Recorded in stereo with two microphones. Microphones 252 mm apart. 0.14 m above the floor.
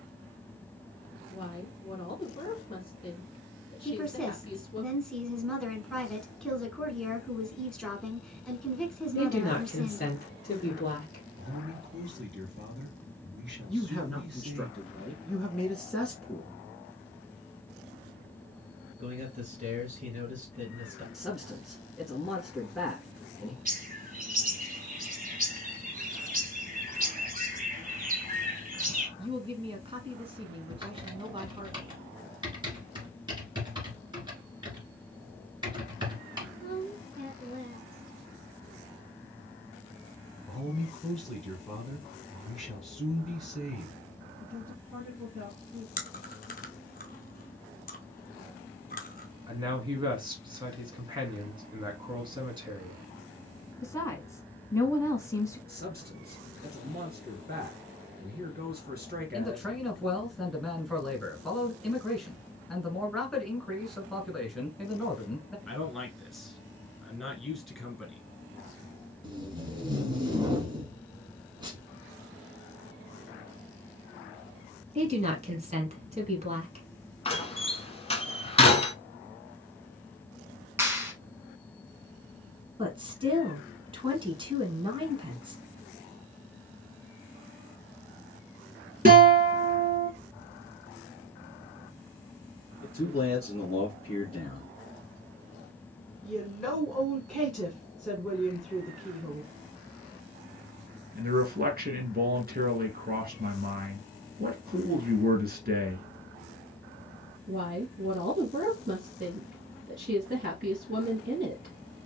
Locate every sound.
1.3 s a woman speaking: 20° left (ahead or behind), 1.8 m
3.9 s a woman speaking: 5° left (ahead or behind), 1.1 m
9.2 s a woman speaking: 35° left (ahead or behind), 1.6 m
11.4 s a man speaking: 45° right (ahead or behind), 1.8 m
13.7 s a man speaking: 5° left (ahead or behind), 1.7 m
19.0 s a man speaking: 25° right (ahead or behind), 2 m
21.1 s a man speaking: centre (ahead or behind), 1.8 m
23.6 s a bird: 35° right (ahead or behind), 0.9 m
29.2 s a woman speaking: 20° right (ahead or behind), 1.1 m
30.7 s typing on a keyboard: 20° right (ahead or behind), 1.7 m
36.6 s a woman speaking: 40° right (ahead or behind), 1.8 m
40.5 s a man speaking: centre (ahead or behind), 1.5 m
44.4 s a woman speaking: 10° right (ahead or behind), 2 m
46.0 s chewing: 35° left (ahead or behind), 0.6 m
49.5 s a man speaking: 20° right (ahead or behind), 1.2 m
53.8 s a woman speaking: 10° left (ahead or behind), 1.0 m
55.7 s a man speaking: 40° right (ahead or behind), 1.9 m
59.3 s a man speaking: centre (ahead or behind), 1.6 m
65.7 s a man speaking: centre (ahead or behind), 1.6 m
69.2 s tape being pulled: 15° right (ahead or behind), 1.1 m
75.0 s a woman speaking: 25° right (ahead or behind), 1.3 m
77.2 s a door slam: 25° left (ahead or behind), 0.9 m
80.8 s a clap: 10° right (ahead or behind), 1.1 m
82.8 s a woman speaking: 20° right (ahead or behind), 1.2 m
89.0 s a guitar: 35° right (ahead or behind), 1.7 m
92.8 s a man speaking: 25° left (ahead or behind), 1.5 m
96.2 s a woman speaking: centre (ahead or behind), 1.5 m
101.2 s a man speaking: 40° right (ahead or behind), 1.3 m
107.5 s a woman speaking: 35° right (ahead or behind), 1.8 m